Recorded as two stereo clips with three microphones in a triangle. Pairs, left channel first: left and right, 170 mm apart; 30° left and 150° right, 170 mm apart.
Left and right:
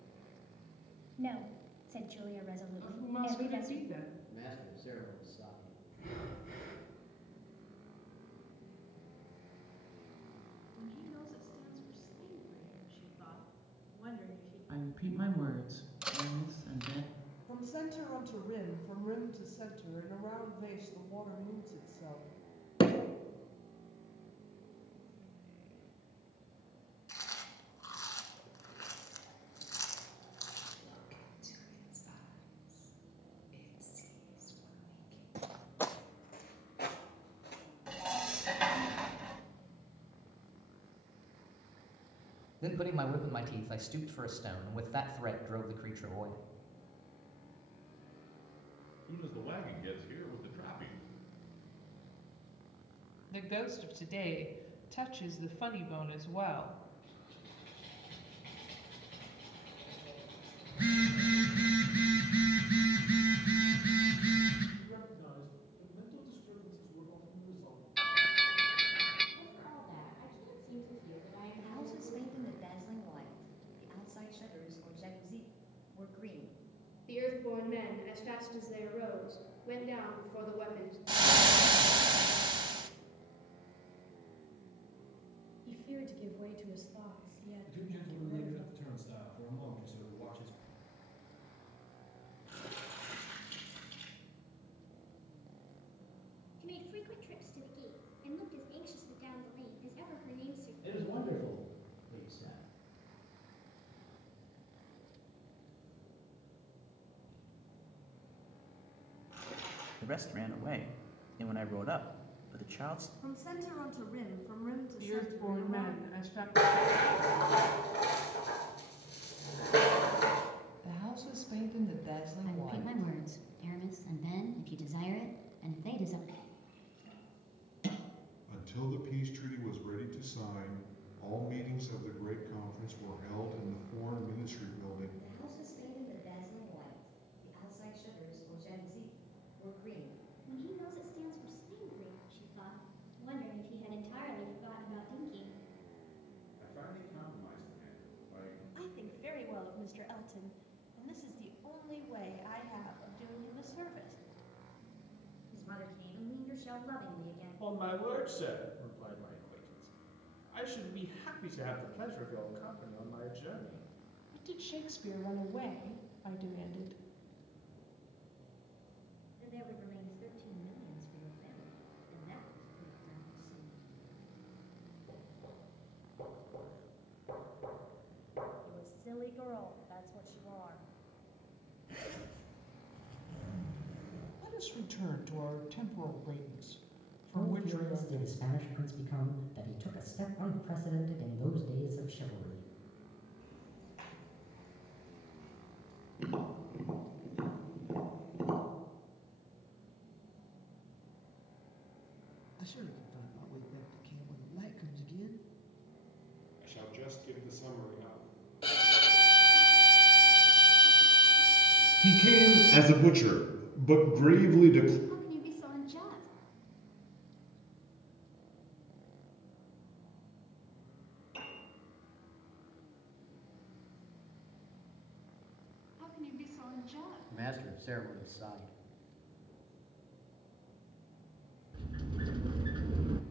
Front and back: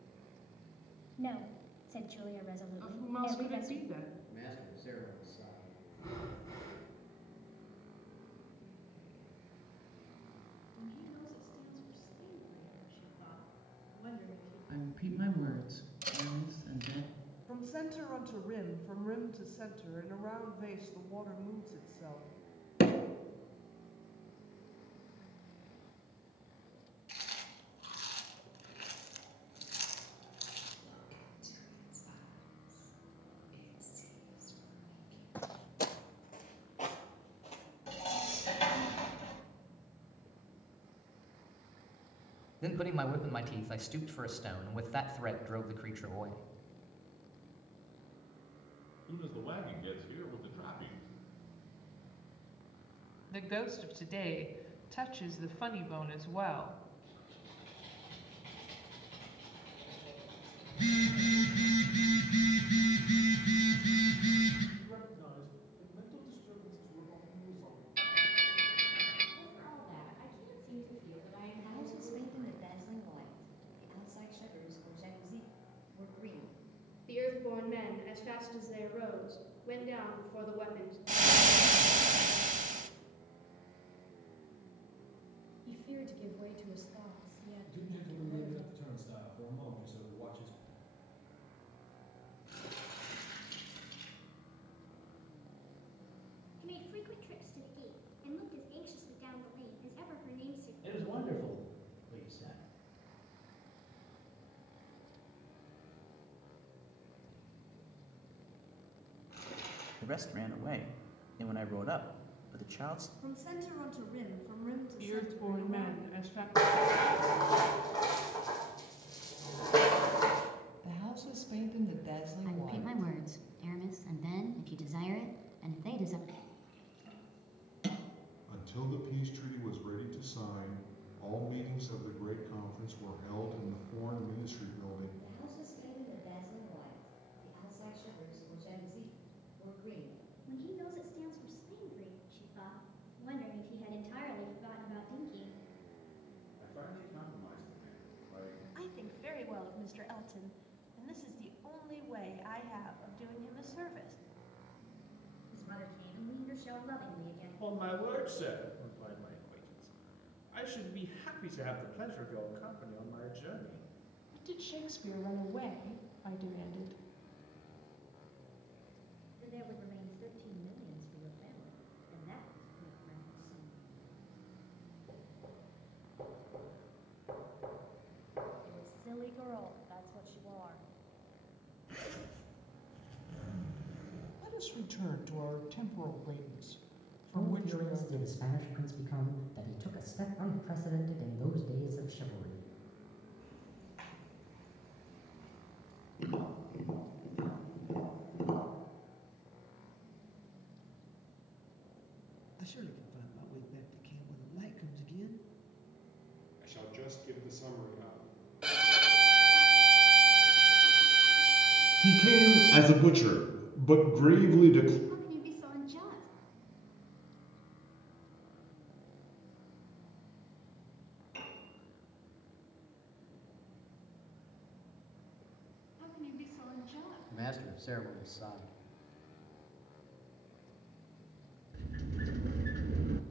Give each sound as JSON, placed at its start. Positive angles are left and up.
{"t": 1.2, "sound": "a woman speaking", "azimuth_deg": -25, "distance_m": 1.5}
{"t": 2.8, "sound": "a woman speaking", "azimuth_deg": 125, "distance_m": 2.5}
{"t": 4.3, "sound": "a man speaking", "azimuth_deg": 30, "distance_m": 5.5}
{"t": 5.9, "sound": "breathing", "azimuth_deg": 95, "distance_m": 2.0}
{"t": 10.8, "sound": "a woman speaking", "azimuth_deg": 5, "distance_m": 4.0}
{"t": 14.7, "sound": "a woman speaking", "azimuth_deg": -160, "distance_m": 2.5}
{"t": 16.0, "sound": "cutlery clinking", "azimuth_deg": -175, "distance_m": 1.4}
{"t": 17.5, "sound": "a woman speaking", "azimuth_deg": 110, "distance_m": 1.2}
{"t": 22.8, "sound": "hammering", "azimuth_deg": 30, "distance_m": 1.0}
{"t": 27.1, "sound": "chewing", "azimuth_deg": 20, "distance_m": 0.9}
{"t": 30.9, "sound": "whispering", "azimuth_deg": 90, "distance_m": 6.5}
{"t": 35.4, "sound": "footsteps", "azimuth_deg": -50, "distance_m": 0.7}
{"t": 37.9, "sound": "dishes clattering", "azimuth_deg": -5, "distance_m": 1.0}
{"t": 42.6, "sound": "a man speaking", "azimuth_deg": -60, "distance_m": 1.3}
{"t": 49.1, "sound": "a man speaking", "azimuth_deg": 85, "distance_m": 2.5}
{"t": 53.3, "sound": "a woman speaking", "azimuth_deg": 110, "distance_m": 1.3}
{"t": 57.0, "sound": "typing on a keyboard", "azimuth_deg": 75, "distance_m": 8.0}
{"t": 60.7, "sound": "a phone buzzing", "azimuth_deg": -10, "distance_m": 3.0}
{"t": 64.8, "sound": "a man speaking", "azimuth_deg": 100, "distance_m": 7.5}
{"t": 68.0, "sound": "a bell", "azimuth_deg": 180, "distance_m": 0.8}
{"t": 69.4, "sound": "a woman speaking", "azimuth_deg": 85, "distance_m": 8.0}
{"t": 71.6, "sound": "a woman speaking", "azimuth_deg": 175, "distance_m": 2.0}
{"t": 77.1, "sound": "a woman speaking", "azimuth_deg": 55, "distance_m": 4.0}
{"t": 81.1, "sound": "frying", "azimuth_deg": -145, "distance_m": 0.7}
{"t": 85.7, "sound": "a woman speaking", "azimuth_deg": -120, "distance_m": 1.5}
{"t": 87.7, "sound": "a man speaking", "azimuth_deg": 95, "distance_m": 4.5}
{"t": 90.6, "sound": "crumpling", "azimuth_deg": 15, "distance_m": 5.0}
{"t": 96.6, "sound": "a woman speaking", "azimuth_deg": 110, "distance_m": 3.5}
{"t": 100.8, "sound": "a man speaking", "azimuth_deg": 80, "distance_m": 7.0}
{"t": 107.3, "sound": "crumpling", "azimuth_deg": 15, "distance_m": 4.0}
{"t": 110.0, "sound": "a man speaking", "azimuth_deg": -135, "distance_m": 1.0}
{"t": 113.2, "sound": "a woman speaking", "azimuth_deg": 165, "distance_m": 2.5}
{"t": 115.0, "sound": "a woman speaking", "azimuth_deg": 40, "distance_m": 1.7}
{"t": 116.5, "sound": "a rattle", "azimuth_deg": 100, "distance_m": 3.0}
{"t": 120.8, "sound": "a woman speaking", "azimuth_deg": -130, "distance_m": 1.9}
{"t": 122.5, "sound": "a woman speaking", "azimuth_deg": 125, "distance_m": 1.6}
{"t": 126.3, "sound": "a clink", "azimuth_deg": 120, "distance_m": 3.0}
{"t": 128.5, "sound": "a man speaking", "azimuth_deg": 80, "distance_m": 2.5}
{"t": 135.2, "sound": "a woman speaking", "azimuth_deg": 85, "distance_m": 5.0}
{"t": 140.5, "sound": "a woman speaking", "azimuth_deg": 40, "distance_m": 4.0}
{"t": 146.6, "sound": "a man speaking", "azimuth_deg": 85, "distance_m": 4.0}
{"t": 148.8, "sound": "a woman speaking", "azimuth_deg": 115, "distance_m": 1.7}
{"t": 155.5, "sound": "a woman speaking", "azimuth_deg": 25, "distance_m": 3.5}
{"t": 157.6, "sound": "a man speaking", "azimuth_deg": 50, "distance_m": 2.5}
{"t": 164.3, "sound": "a woman speaking", "azimuth_deg": 65, "distance_m": 1.9}
{"t": 169.4, "sound": "a woman speaking", "azimuth_deg": 110, "distance_m": 3.5}
{"t": 175.1, "sound": "knocking", "azimuth_deg": 125, "distance_m": 4.5}
{"t": 178.7, "sound": "a woman speaking", "azimuth_deg": 145, "distance_m": 1.4}
{"t": 181.9, "sound": "a zipper", "azimuth_deg": 115, "distance_m": 3.0}
{"t": 184.4, "sound": "a woman speaking", "azimuth_deg": 65, "distance_m": 1.4}
{"t": 187.3, "sound": "a man speaking", "azimuth_deg": 80, "distance_m": 1.9}
{"t": 193.4, "sound": "ticking", "azimuth_deg": 45, "distance_m": 7.5}
{"t": 196.2, "sound": "tapping", "azimuth_deg": -10, "distance_m": 2.0}
{"t": 202.6, "sound": "a man speaking", "azimuth_deg": 45, "distance_m": 1.5}
{"t": 206.6, "sound": "a man speaking", "azimuth_deg": 125, "distance_m": 4.0}
{"t": 208.6, "sound": "a violin", "azimuth_deg": 130, "distance_m": 0.8}
{"t": 212.0, "sound": "a man speaking", "azimuth_deg": 75, "distance_m": 2.5}
{"t": 215.1, "sound": "a woman speaking", "azimuth_deg": 150, "distance_m": 2.0}
{"t": 221.3, "sound": "a piano", "azimuth_deg": 35, "distance_m": 6.0}
{"t": 226.0, "sound": "a woman speaking", "azimuth_deg": -5, "distance_m": 2.5}
{"t": 227.3, "sound": "a man speaking", "azimuth_deg": -20, "distance_m": 1.5}
{"t": 231.7, "sound": "a sliding door", "azimuth_deg": -150, "distance_m": 0.8}